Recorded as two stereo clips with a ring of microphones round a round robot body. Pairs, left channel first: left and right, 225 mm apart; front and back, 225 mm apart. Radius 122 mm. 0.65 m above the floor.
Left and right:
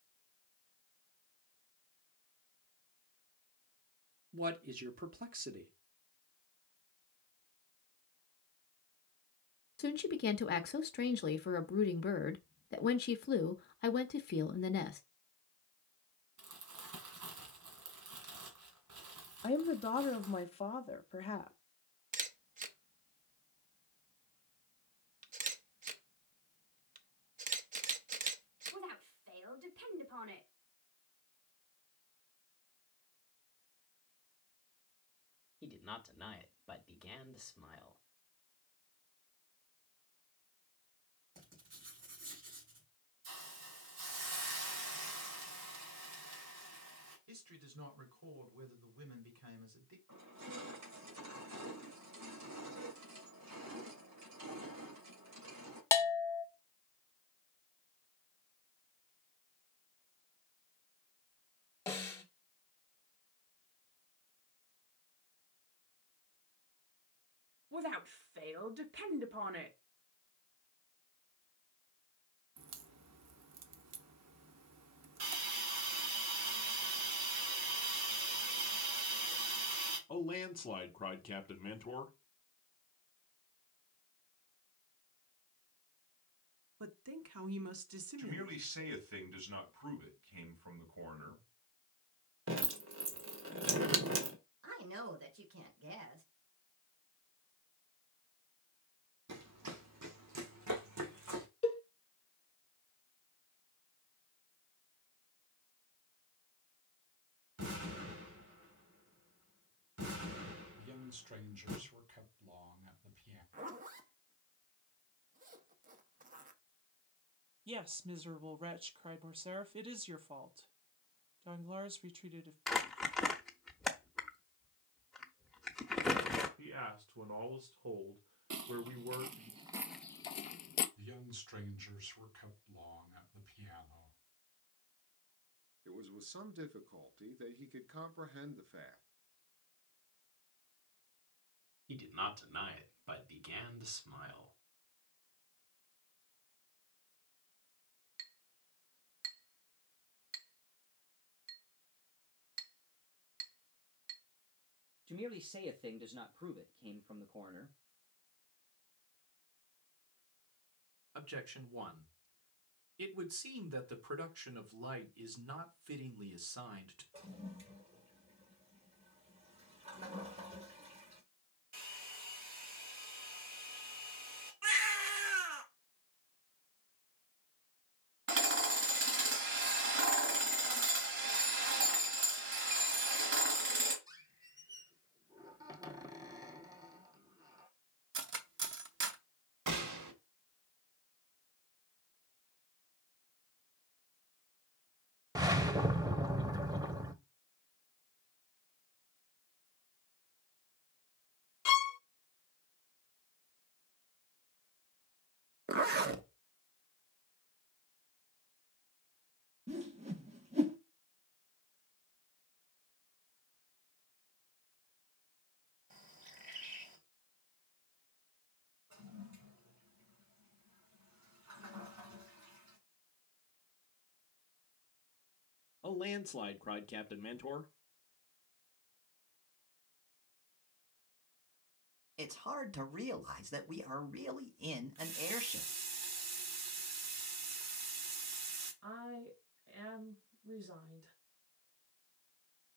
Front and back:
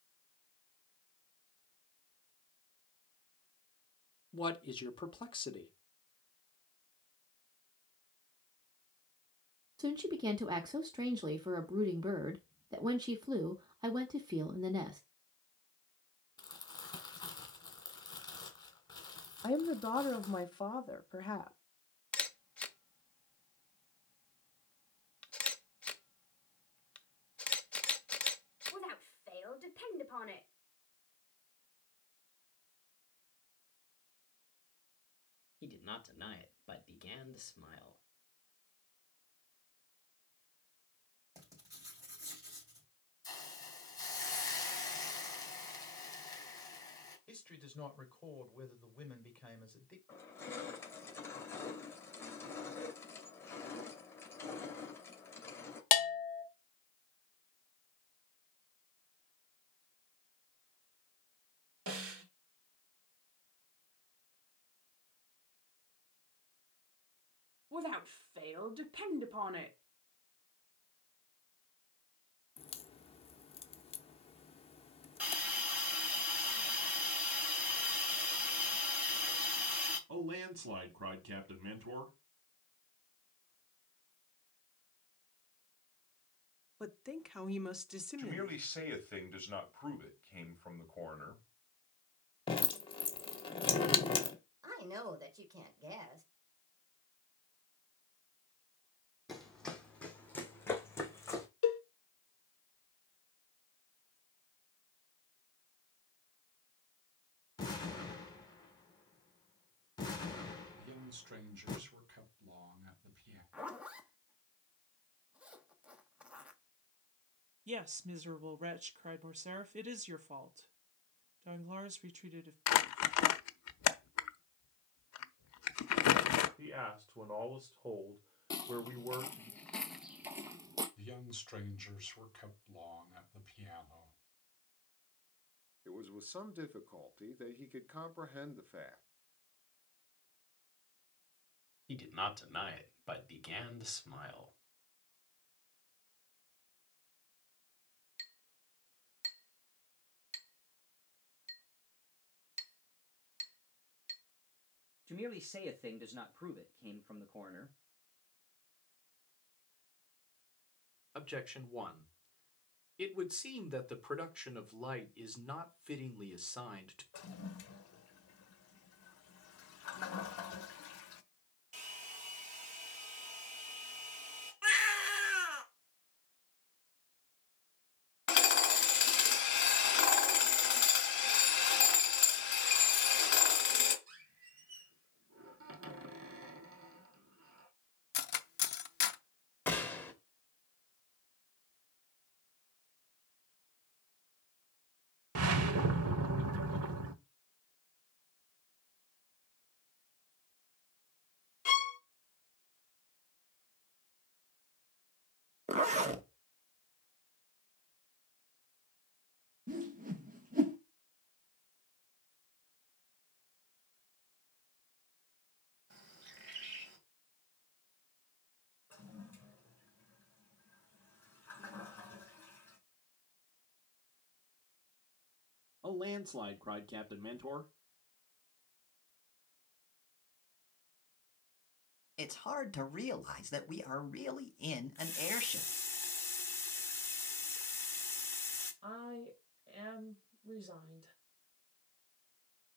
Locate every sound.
4.3 s a man speaking: 60° right, 1.0 m
9.8 s a woman speaking: 110° left, 0.7 m
16.4 s crumpling: 70° right, 2 m
19.4 s a woman speaking: 55° left, 0.7 m
22.1 s a camera shutter: 80° right, 0.6 m
28.7 s a woman speaking: 80° right, 2.5 m
35.6 s a man speaking: straight ahead, 1.0 m
41.4 s writing: 105° right, 4 m
43.2 s a hiss: 75° right, 3 m
47.3 s a man speaking: 85° right, 3 m
50.1 s crushing: 80° right, 3 m
55.9 s a bell: 20° left, 0.8 m
61.9 s a snare drum: 165° left, 2.0 m
67.7 s a woman speaking: 115° right, 1.9 m
72.6 s a crack: 65° right, 0.8 m
75.2 s a hiss: 95° right, 3.5 m
80.1 s a man speaking: 155° left, 1.3 m
86.8 s a woman speaking: 90° right, 1.1 m
88.2 s a man speaking: 80° right, 4 m
92.5 s dripping: 65° right, 1.6 m
94.6 s a woman speaking: 105° right, 2.5 m
99.3 s running footsteps: 90° right, 1.9 m; by 101.5 s 75° right, 3 m
101.6 s a cowbell: 20° left, 0.6 m
107.6 s an explosion: 70° right, 2.5 m
110.8 s a man speaking: 145° right, 2.5 m
113.5 s a zipper: 100° right, 1.0 m
117.7 s a woman speaking: 140° right, 1.1 m
122.7 s crumpling: straight ahead, 0.6 m
126.6 s a man speaking: 105° right, 1.8 m
128.5 s footsteps: 70° right, 1.1 m; by 130.9 s 110° left, 0.8 m
131.0 s a man speaking: 85° right, 4 m
135.8 s a man speaking: 100° right, 1.1 m
141.9 s a man speaking: 90° right, 3 m
148.2 s a clink: 115° right, 1.1 m
155.1 s a man speaking: 120° right, 1.0 m
161.2 s a man speaking: 95° right, 1.8 m
167.1 s a toilet flushing: 25° right, 0.7 m
171.7 s a hair dryer: 130° right, 1.8 m
174.6 s a baby crying: 95° right, 2 m
178.3 s hammering: 40° right, 1.3 m
184.1 s a squeak: 165° right, 1.5 m
188.1 s cutlery clinking: 45° right, 0.7 m
189.7 s a gunshot: 80° right, 1.3 m
195.3 s a whoosh: 165° right, 0.8 m
201.7 s a violin: 60° left, 0.6 m
205.7 s a zipper: 125° right, 1.0 m
209.7 s a whoosh: 140° right, 1.1 m
215.9 s a bird: 140° right, 2.5 m
218.9 s a toilet flushing: 80° right, 2.5 m
225.8 s a man speaking: 120° left, 0.8 m
232.2 s a man speaking: 40° right, 1.3 m
234.9 s a running tap: 80° right, 1.4 m
238.8 s a woman speaking: 115° right, 2.5 m